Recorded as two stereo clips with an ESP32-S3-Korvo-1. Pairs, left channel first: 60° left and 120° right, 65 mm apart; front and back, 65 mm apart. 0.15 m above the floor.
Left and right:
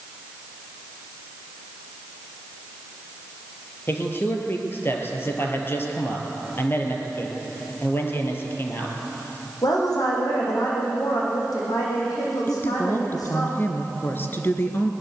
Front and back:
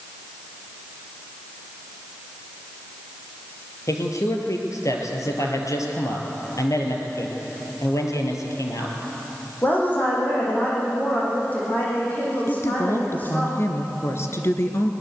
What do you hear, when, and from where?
3.9 s a man speaking: 15° left, 3.5 m
9.6 s a woman speaking: 65° left, 8.5 m
12.5 s a woman speaking: 20° left, 2 m